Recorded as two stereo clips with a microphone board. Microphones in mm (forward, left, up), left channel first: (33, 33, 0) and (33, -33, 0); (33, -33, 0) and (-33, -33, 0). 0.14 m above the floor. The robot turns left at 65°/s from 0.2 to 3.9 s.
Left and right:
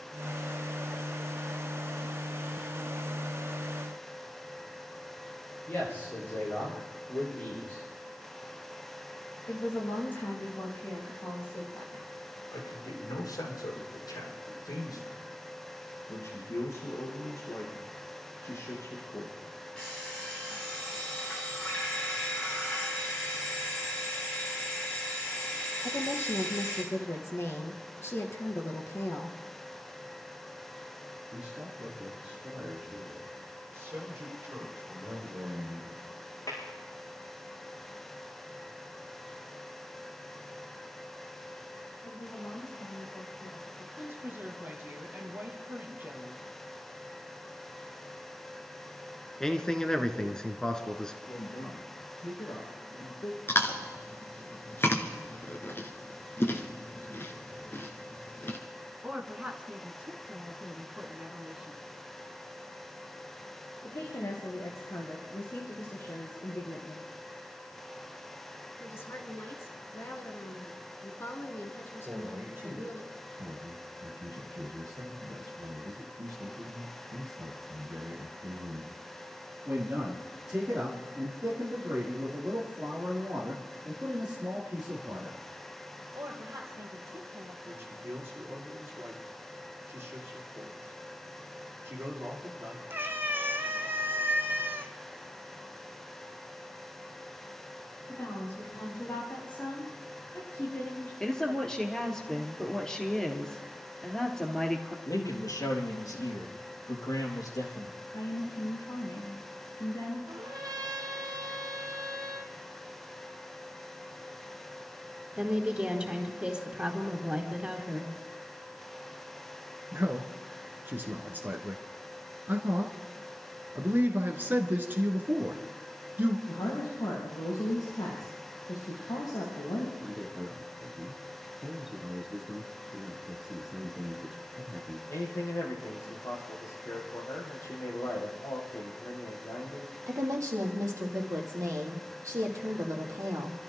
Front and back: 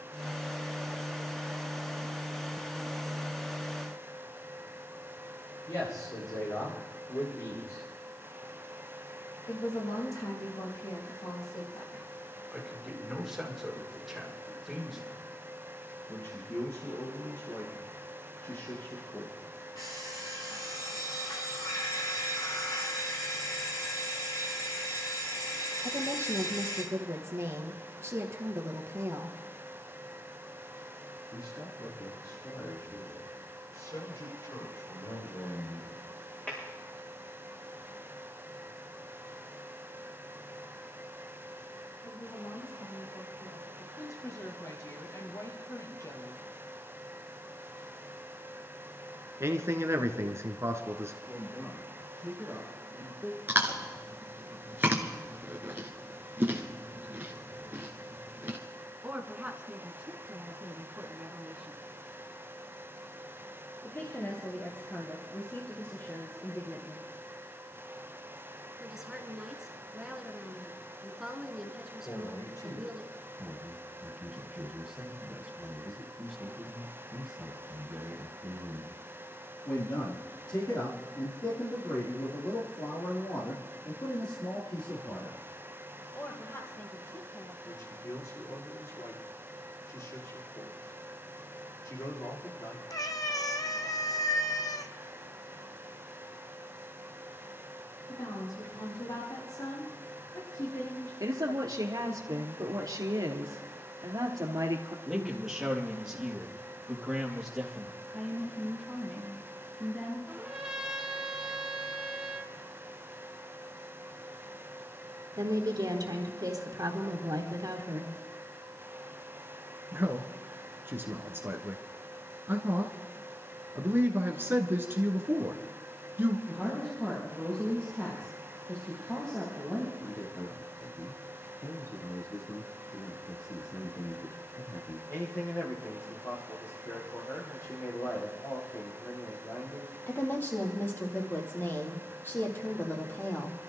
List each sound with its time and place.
5.7 s a man speaking: 30° left, 9.5 m
9.5 s a woman speaking: 30° left, 6 m
12.5 s a man speaking: 90° left, 5 m
16.1 s a man speaking: 50° left, 4 m
19.8 s an alarm clock: 15° left, 6 m
25.8 s a woman speaking: 135° left, 2 m
31.3 s a man speaking: 20° right, 6.5 m
33.7 s a man speaking: 35° right, 9.5 m
36.5 s tapping: 70° left, 8.5 m
42.0 s a woman speaking: 20° left, 8 m
44.0 s a woman speaking: 35° right, 3.5 m
49.4 s a man speaking: 165° left, 1.5 m
51.3 s a man speaking: 75° left, 5 m
53.5 s chewing: 130° left, 1.7 m
59.0 s a woman speaking: 140° right, 1.2 m
63.8 s a woman speaking: 55° left, 3 m
68.8 s a woman speaking: 100° left, 2.0 m
72.0 s a man speaking: 35° right, 8.5 m
73.4 s a man speaking: 100° right, 3 m
79.7 s a man speaking: 20° right, 5.5 m
86.2 s a woman speaking: 55° right, 3.5 m
87.7 s a man speaking: 35° right, 7.5 m
92.9 s a cat meowing: 30° right, 1.1 m
98.1 s a woman speaking: 25° left, 7.5 m
101.2 s a woman speaking: 170° left, 2.5 m
105.0 s a man speaking: 100° left, 4 m
108.1 s a woman speaking: 85° left, 4.5 m
110.3 s a trumpet: 95° right, 1.5 m
115.4 s a woman speaking: 160° right, 4 m
119.9 s a man speaking: 135° right, 1.5 m
126.5 s a woman speaking: 75° left, 5.5 m
130.0 s a man speaking: 10° right, 2 m
135.1 s a man speaking: 45° left, 4 m
140.1 s a woman speaking: 55° right, 4 m